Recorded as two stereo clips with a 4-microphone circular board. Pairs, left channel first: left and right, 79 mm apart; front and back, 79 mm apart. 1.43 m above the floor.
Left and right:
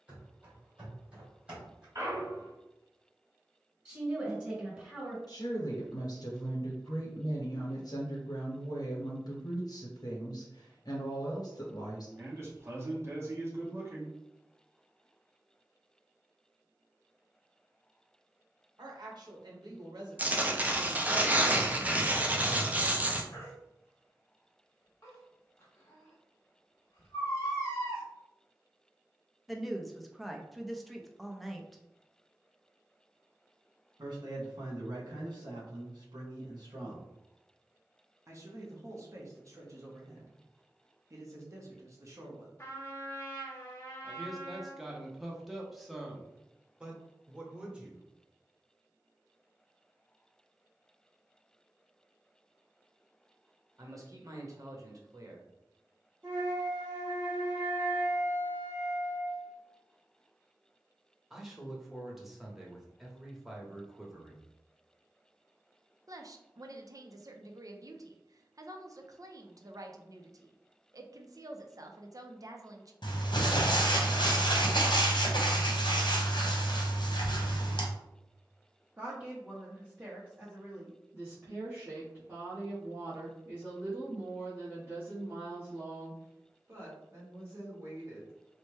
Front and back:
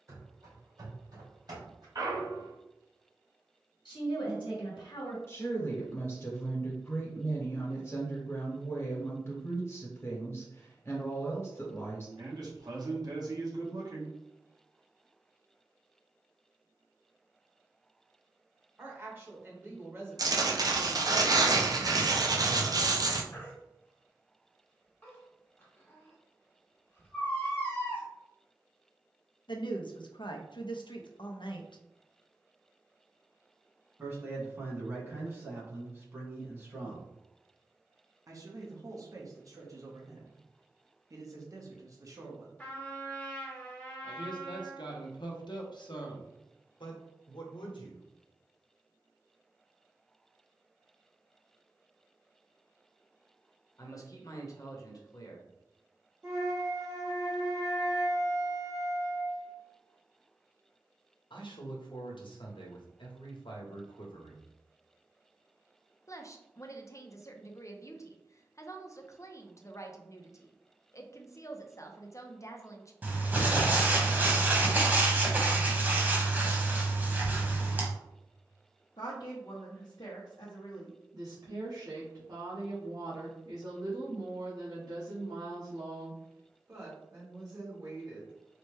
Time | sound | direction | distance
0.1 | running footsteps | 160° right | 2.0 m
1.9 | a clunk | 140° right | 0.9 m
3.9 | a woman speaking | 20° right | 1.3 m
5.3 | a woman speaking | 60° left | 1.0 m
12.2 | a man speaking | 145° right | 1.4 m
18.8 | a woman speaking | 120° right | 1.2 m
20.2 | tearing paper | 160° right | 0.5 m
23.3 | a baby crying | 55° left | 1.0 m
29.5 | a woman speaking | straight ahead | 0.5 m
34.0 | a man speaking | 120° right | 1.7 m
38.3 | a man speaking | 135° right | 1.0 m
42.6 | a trumpet | 60° left | 1.1 m
44.0 | a man speaking | straight ahead | 0.8 m
46.8 | a man speaking | 10° right | 1.1 m
53.8 | a man speaking | 45° right | 0.9 m
56.2 | a flute | 140° right | 1.6 m
61.3 | a man speaking | straight ahead | 1.0 m
66.1 | a woman speaking | 50° right | 0.5 m
73.0 | crumpling | 110° left | 0.8 m
79.0 | a woman speaking | 20° right | 0.7 m
81.1 | a woman speaking | 150° right | 1.1 m
86.7 | a woman speaking | 140° right | 1.8 m